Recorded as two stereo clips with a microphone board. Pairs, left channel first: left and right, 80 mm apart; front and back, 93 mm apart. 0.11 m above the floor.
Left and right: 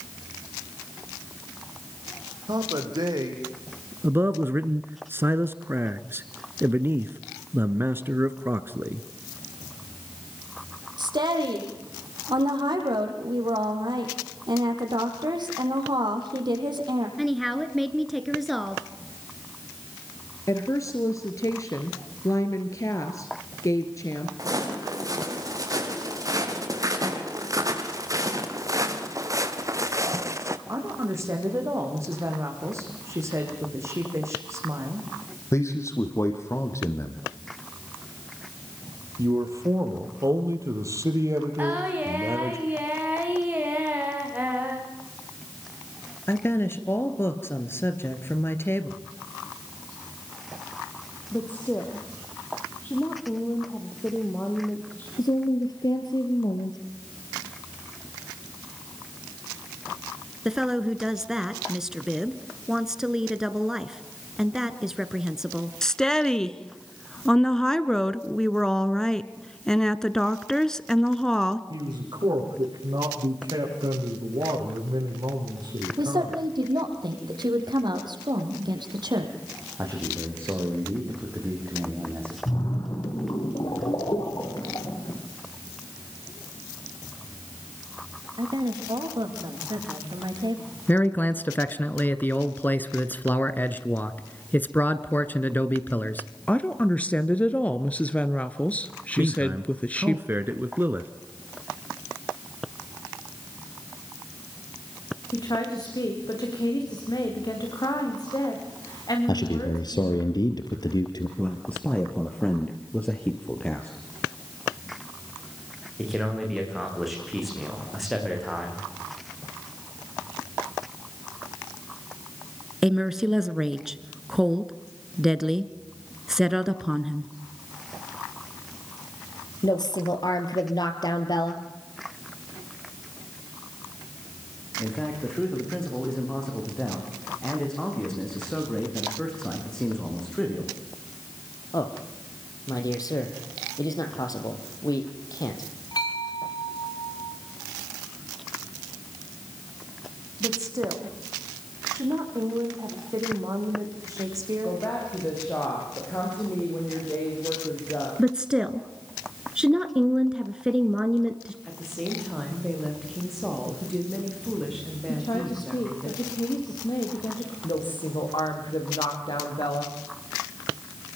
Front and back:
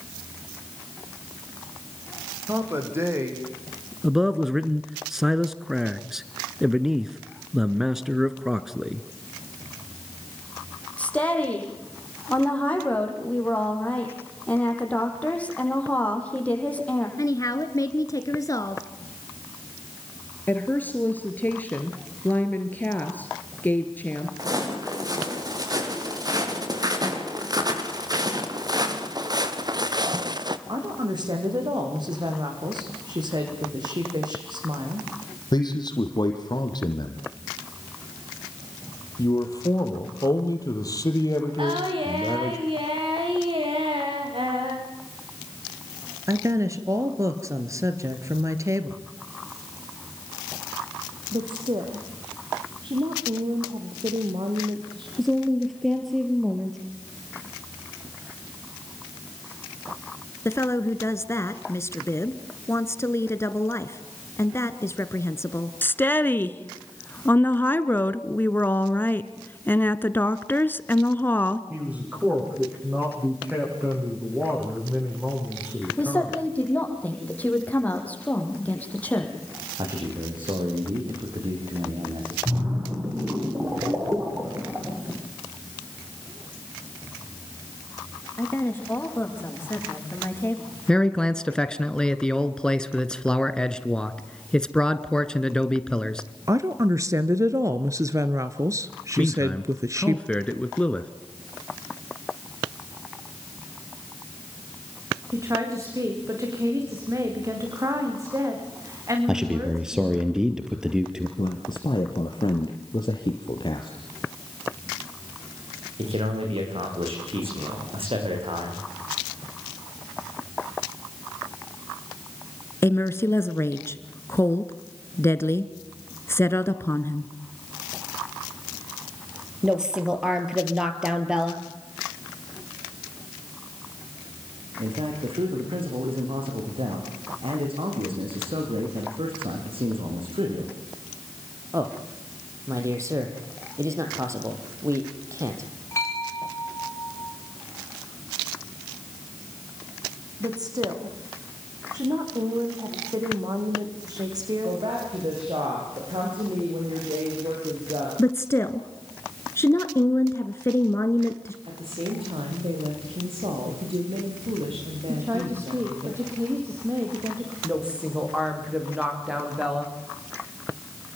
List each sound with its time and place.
2.5 s a man speaking: 115° right, 5.5 m
4.0 s a man speaking: 100° right, 1.2 m
11.0 s a woman speaking: 75° right, 5.5 m
17.2 s a woman speaking: 5° right, 1.7 m
20.5 s a woman speaking: 65° left, 1.9 m
24.4 s footsteps: 135° right, 9 m; by 30.6 s 140° right, 1.8 m
30.7 s a woman speaking: 140° right, 7 m
35.5 s a man speaking: 40° left, 4 m
39.2 s a man speaking: 45° right, 4 m
41.6 s singing: 155° right, 7.5 m
46.3 s a woman speaking: 140° left, 2.5 m
51.3 s a woman speaking: 160° left, 3.5 m
55.2 s a woman speaking: 90° left, 2.5 m
60.5 s a woman speaking: 15° right, 1.6 m
65.8 s a woman speaking: 20° left, 1.1 m
71.7 s a man speaking: 105° right, 7.5 m
76.0 s a woman speaking: 75° right, 6 m
79.8 s a man speaking: 150° right, 7 m
82.5 s a splash: 115° left, 6.5 m
88.4 s a woman speaking: 65° right, 8 m
90.9 s a man speaking: 70° left, 1.5 m
96.5 s a woman speaking: 155° left, 1.3 m
99.2 s a man speaking: 65° right, 1.3 m
105.3 s a woman speaking: 125° left, 8 m
109.3 s a man speaking: 100° left, 2 m
111.4 s a man speaking: 20° left, 2.5 m
116.0 s a man speaking: straight behind, 9.5 m
122.8 s a woman speaking: 10° right, 1.3 m
129.6 s a woman speaking: 100° left, 3 m
134.8 s a man speaking: 170° left, 6.5 m
141.7 s a man speaking: 125° left, 3.5 m
145.9 s a bell: 55° left, 10 m
150.4 s a woman speaking: 135° right, 6.5 m
154.6 s a woman speaking: 150° left, 7.5 m
158.2 s a woman speaking: 20° right, 1.3 m
161.6 s a woman speaking: straight behind, 9.5 m
165.1 s a woman speaking: 115° left, 3.5 m
167.6 s a woman speaking: 100° left, 8 m